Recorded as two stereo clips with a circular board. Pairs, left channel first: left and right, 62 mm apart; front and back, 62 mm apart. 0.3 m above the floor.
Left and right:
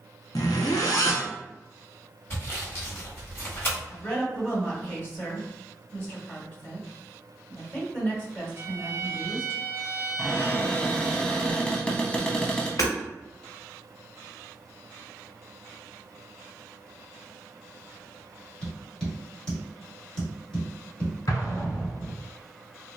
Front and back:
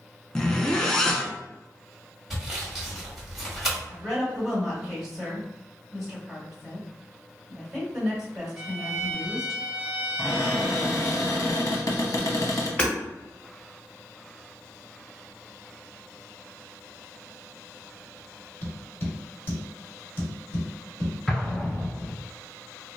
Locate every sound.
0.3 s a zipper: 80° left, 0.6 m
2.3 s sawing: 90° left, 1.3 m
3.9 s a woman speaking: 100° left, 1.4 m
8.6 s a violin: 115° right, 0.8 m
10.2 s a cupboard door: 20° left, 0.7 m
12.8 s hammering: 70° left, 1.6 m
18.6 s tapping: 20° left, 1.6 m
21.3 s an explosion: 85° left, 0.7 m